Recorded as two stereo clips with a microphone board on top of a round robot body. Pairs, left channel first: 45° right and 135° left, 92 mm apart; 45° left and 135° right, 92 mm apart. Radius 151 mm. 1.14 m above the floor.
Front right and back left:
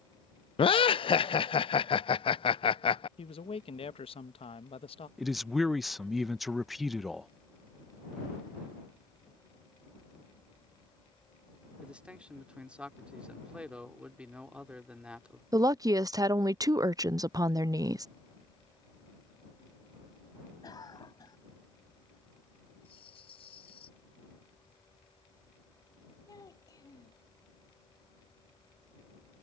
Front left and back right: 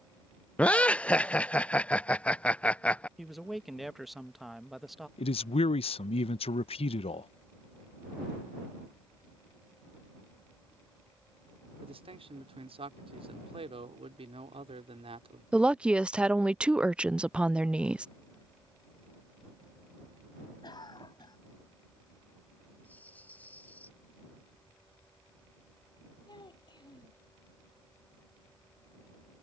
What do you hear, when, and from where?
0.6 s laughter: 30° right
3.2 s a man speaking: 45° right
5.2 s a man speaking: 45° left
11.8 s a man speaking: 145° right
15.5 s a woman speaking: 150° left
20.6 s a cough: straight ahead
22.9 s a rattle: 30° right
26.3 s a child speaking: 5° left